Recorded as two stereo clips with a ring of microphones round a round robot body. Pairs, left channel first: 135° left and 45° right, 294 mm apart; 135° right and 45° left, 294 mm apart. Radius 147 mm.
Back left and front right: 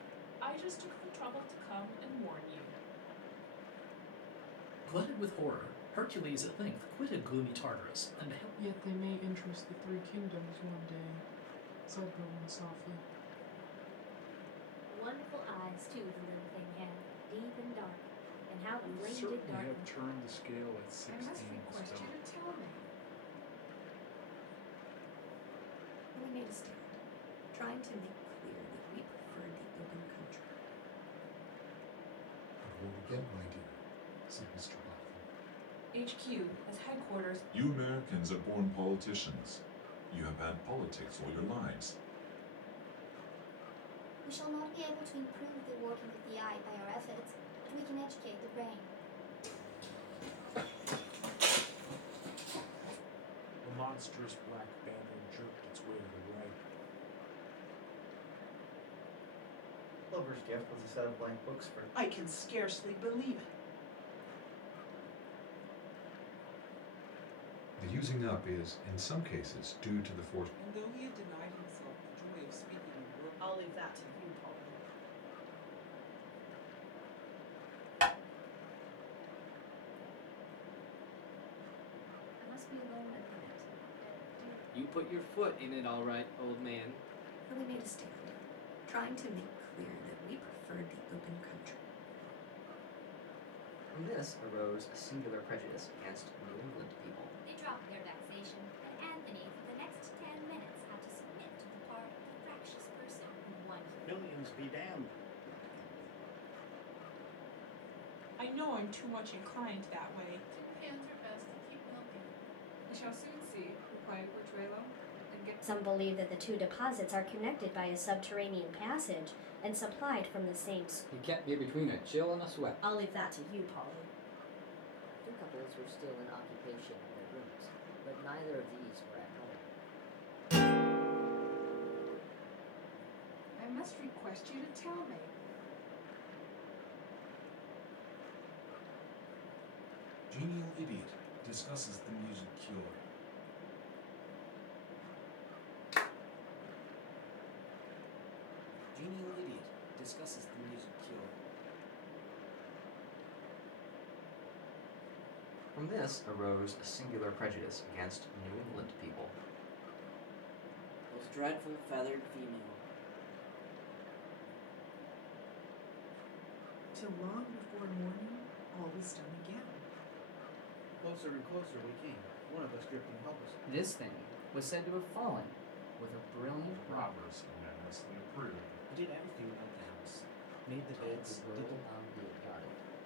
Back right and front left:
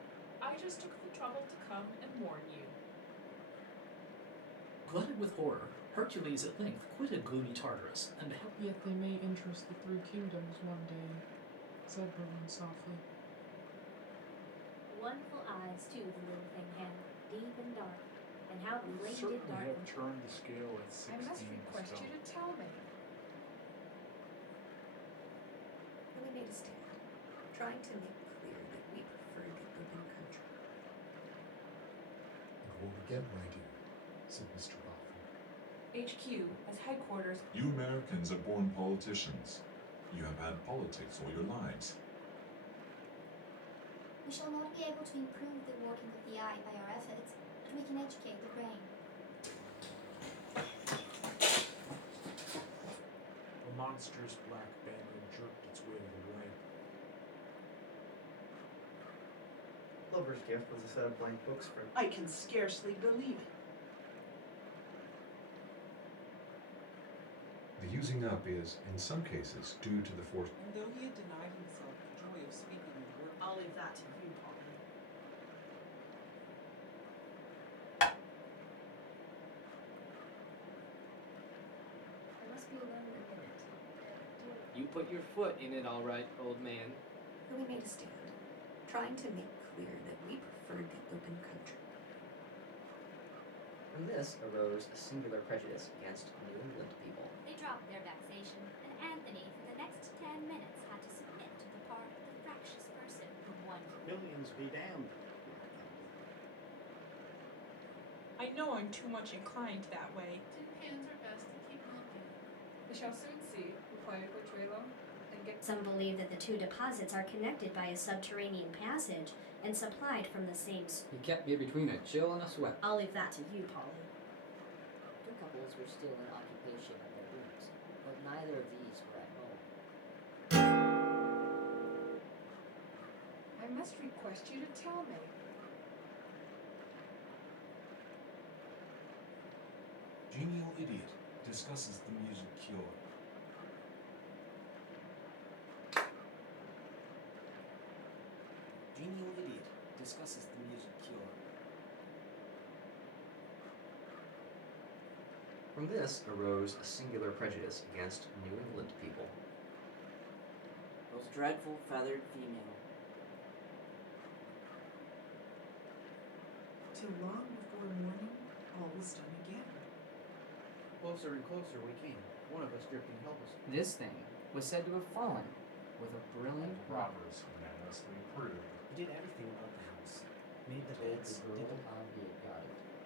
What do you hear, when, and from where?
0.4 s a woman speaking: 40° right, 1.8 m
4.9 s a man speaking: 100° left, 0.9 m
8.6 s a woman speaking: 25° right, 1.7 m
14.9 s a woman speaking: 70° right, 1.5 m
18.8 s a man speaking: 125° left, 0.9 m
21.1 s a woman speaking: 45° right, 2.0 m
26.1 s a woman speaking: 170° right, 1.4 m
32.6 s a man speaking: 40° right, 1.8 m
35.9 s a woman speaking: 40° right, 2.5 m
37.5 s a man speaking: 55° right, 2 m
44.2 s a woman speaking: 90° right, 1.4 m
49.4 s running footsteps: 150° right, 1.2 m; by 53.0 s 30° right, 1.2 m
53.6 s a man speaking: 30° right, 1.3 m
60.1 s a man speaking: 105° right, 1.7 m
62.0 s a woman speaking: 125° left, 1.3 m
67.8 s a man speaking: 120° left, 1.5 m
70.6 s a woman speaking: 20° right, 1.2 m
73.4 s a woman speaking: 105° right, 1.4 m
78.0 s tapping: 110° right, 1.0 m
82.4 s a woman speaking: 30° right, 2.5 m
84.7 s a man speaking: 140° left, 0.8 m
87.5 s a woman speaking: 125° left, 1.3 m
93.9 s a man speaking: 170° left, 1.3 m
97.5 s a woman speaking: 5° right, 1.5 m
104.0 s a man speaking: 160° left, 1.0 m
108.4 s a woman speaking: 45° right, 1.6 m
110.5 s a woman speaking: 80° right, 1.8 m
112.9 s a woman speaking: 45° right, 2 m
115.6 s a woman speaking: 130° right, 1.1 m
121.1 s a man speaking: 5° left, 0.7 m
122.8 s a woman speaking: 5° left, 1.2 m
125.2 s a man speaking: 25° left, 0.8 m
130.5 s a guitar: 10° right, 0.9 m
133.6 s a woman speaking: 50° left, 1.2 m
140.3 s a man speaking: 40° right, 2.5 m
145.9 s a clap: 130° left, 0.6 m
148.9 s a man speaking: 10° right, 0.9 m
155.8 s a man speaking: 50° left, 1.0 m
161.1 s a man speaking: 60° right, 0.9 m
166.9 s a woman speaking: 145° right, 1.1 m
171.0 s a man speaking: 35° right, 1.1 m
173.7 s a man speaking: straight ahead, 0.9 m
176.6 s a man speaking: 50° right, 2.5 m
178.9 s a man speaking: 35° right, 1.5 m
180.8 s a man speaking: 55° right, 3 m